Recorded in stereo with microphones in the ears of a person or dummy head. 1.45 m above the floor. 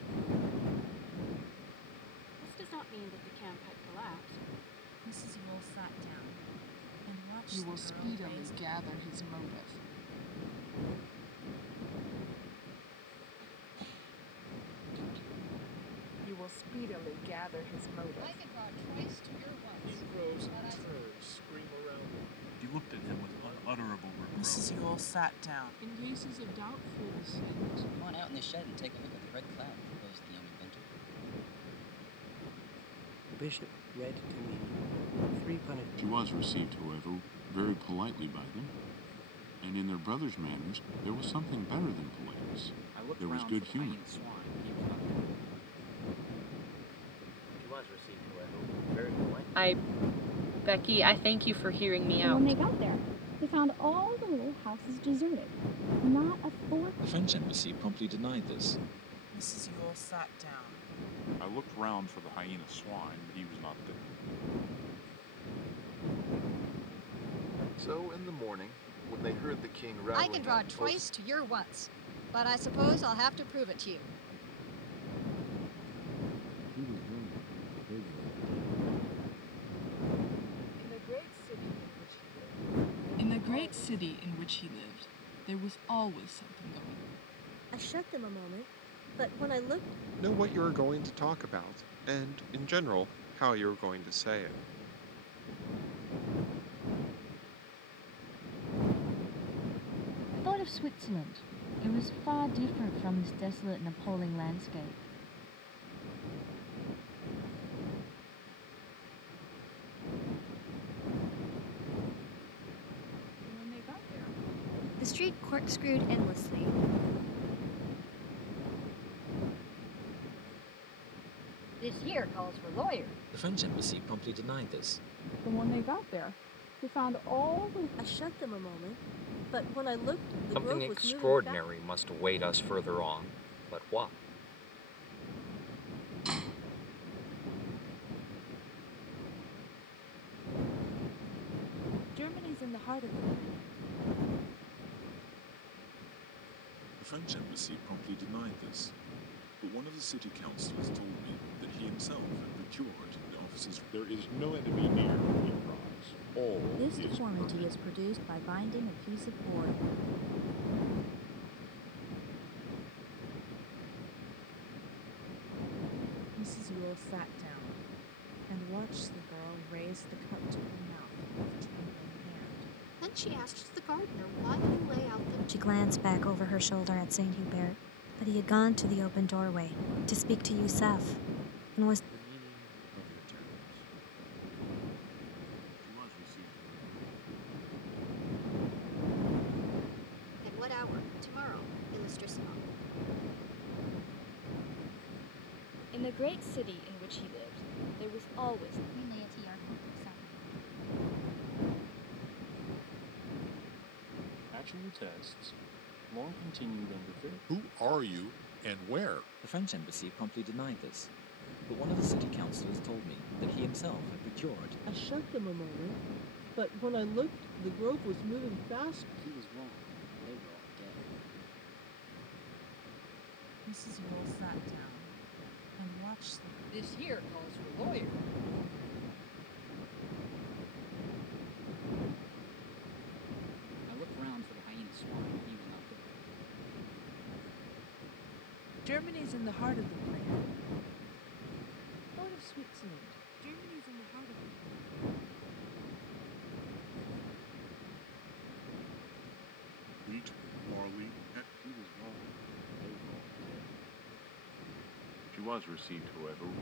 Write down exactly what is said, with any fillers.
This does not mean that the camp had collapsed. Missus Yule sat down and watched the girl. You will speedily gather his motive. You will speedily gather his motive. I had gone twice to your once. Negroes and turds scream around him. He looked at him with unutterable regret. Missus Yule sat down. In cases of doubtful descent. Come on out in the shed and take a look at the red cloud, proposed the young inventor. The bishop read communion. Three punted. She was received, however, very politely by them. And in their brother's manners, there was something better than politeness. There was good humor. I, Becky, I thank you for hearing me out. When they got there, they found all the little houses deserted. Not a fork. The French embassy promptly denied this. Missus Yule sat down. I looked round for the hyena swine, but he was not there. So in the morning, when they heard the king rattling, I can draw twice to your once, but I suppose I'll have to prove it to you. In the great city in which he lived, there was always something going on. I shut them a moment, but when I looked... Know what you were going to talk about, and, in general, how you were going to say it. I thought of Switzerland. It was far different from this desolate and appalling landscape. The street corkscrewed endlessly. This here calls for lawyers. The French embassy promptly denied this. But when they got there, they found all the... I shut them a moment, but when I looked, the Something grove was extraordinary must await us further on. But what? Germany's in the heart of it. The French embassy promptly denied this, but one of the city councillors told me that he himself had procured the officers. There is no enemy near, he cries. All this is deformity perfect. Is produced by binding a piece of board. Missus Yule sat down and watched the girl raise the cup to her mouth with a trembling hand. Then she asked the gardener why he lay out the... She glanced back over her shoulder at Saint Hubert, but he had gone to the open doorway to speak to Youssef, and was... The meaning of your terms. She was received. At what hour? Tomorrow, Illustrissimo. In the great city in which he lived, there was always... We laity are Actual tests, long continued under fear. Who are you, and where? The French embassy promptly denied this, but one of the city councillors told me that he himself had procured. I shut them a moment, but when I looked, the grove was moving fast. He was wrong. They were all dead. Missus Yule sat down and watched them. This here calls for lawyer. Germany's in the heart of the plan. Thought of Switzerland. Germany's in the heart of the plan. Wheat, barley, and he was wrong. She was received, however,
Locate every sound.
2.4 s a woman speaking: 10° left (ahead or behind)
5.0 s a woman speaking: 70° right (ahead or behind)
7.5 s a woman speaking: 25° right (ahead or behind)
13.4 s a cupboard door: 55° right (ahead or behind)
16.2 s a woman speaking: 15° left (ahead or behind)
18.2 s a woman speaking: 45° right (ahead or behind)
19.9 s a man speaking: 55° right (ahead or behind)
22.6 s a man speaking: 60° left (ahead or behind)
24.4 s a woman speaking: 75° left (ahead or behind)
25.8 s a woman speaking: 25° right (ahead or behind)
27.9 s a man speaking: 40° left (ahead or behind)
33.3 s a man speaking: 10° right (ahead or behind)
36.0 s a man speaking: 25° right (ahead or behind)
43.0 s a man speaking: 40° right (ahead or behind)
47.6 s a man speaking: 10° left (ahead or behind)
49.5 s a woman speaking: 15° right (ahead or behind)
52.2 s a woman speaking: 40° right (ahead or behind)
57.0 s a man speaking: 40° right (ahead or behind)
59.3 s a woman speaking: 80° left
61.4 s a man speaking: 40° left (ahead or behind)
67.8 s a man speaking: 10° right (ahead or behind)
70.1 s a woman speaking: 75° right (ahead or behind)
76.7 s a man speaking: 50° right (ahead or behind)
80.8 s a woman speaking: 20° left (ahead or behind)
83.2 s a woman speaking: 35° left (ahead or behind)
87.7 s a woman speaking: 45° right (ahead or behind)
90.2 s a man speaking: 65° right (ahead or behind)
100.3 s a woman speaking: 5° left (ahead or behind)
113.5 s a woman speaking: 5° right (ahead or behind)
115.0 s a woman speaking: 70° left (ahead or behind)
121.8 s a woman speaking: 5° left (ahead or behind)
123.3 s a man speaking: 70° right (ahead or behind)
125.5 s a woman speaking: 25° left (ahead or behind)
128.0 s a woman speaking: 20° left (ahead or behind)
130.6 s a man speaking: 10° left (ahead or behind)
136.2 s a door slam: 5° right (ahead or behind)
142.2 s a woman speaking: 35° left (ahead or behind)
147.0 s a man speaking: 85° right
153.9 s a man speaking: 30° left (ahead or behind)
156.8 s a woman speaking: 65° right (ahead or behind)
166.4 s a woman speaking: 50° right (ahead or behind)
173.0 s a woman speaking: 80° left
175.5 s a woman speaking: 70° left (ahead or behind)
182.1 s a man speaking: 55° right (ahead or behind)
185.8 s a man speaking: 50° right (ahead or behind)
190.4 s a woman speaking: 85° right
195.9 s a woman speaking: 25° left (ahead or behind)
198.9 s a woman speaking: 65° left (ahead or behind)
204.5 s a man speaking: 30° right (ahead or behind)
207.5 s a man speaking: 45° right (ahead or behind)
209.4 s a man speaking: 45° left (ahead or behind)
214.9 s a woman speaking: 35° right (ahead or behind)
219.2 s a man speaking: 30° right (ahead or behind)
223.7 s a woman speaking: 70° right (ahead or behind)
226.7 s a woman speaking: 40° left (ahead or behind)
233.9 s a man speaking: 40° right (ahead or behind)
238.9 s a woman speaking: 50° left (ahead or behind)
242.1 s a woman speaking: 50° left (ahead or behind)
243.4 s a woman speaking: 45° right (ahead or behind)
250.1 s a man speaking: 80° right
251.5 s a man speaking: 5° right (ahead or behind)
255.3 s a man speaking: 10° right (ahead or behind)